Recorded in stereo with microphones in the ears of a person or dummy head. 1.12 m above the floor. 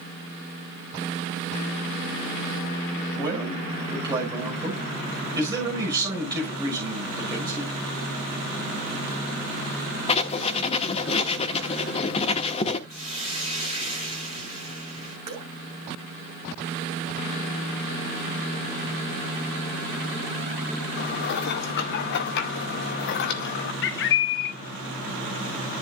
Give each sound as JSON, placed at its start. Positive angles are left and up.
{"t": 3.2, "sound": "a man speaking", "side_deg": -20, "distance_m": 6.5}
{"t": 10.1, "sound": "writing", "side_deg": 35, "distance_m": 1.4}
{"t": 12.9, "sound": "a hiss", "side_deg": 35, "distance_m": 9.5}
{"t": 15.3, "sound": "dripping", "side_deg": -35, "distance_m": 2.5}
{"t": 21.0, "sound": "dishes clattering", "side_deg": 65, "distance_m": 0.8}
{"t": 23.8, "sound": "a bird", "side_deg": 65, "distance_m": 1.0}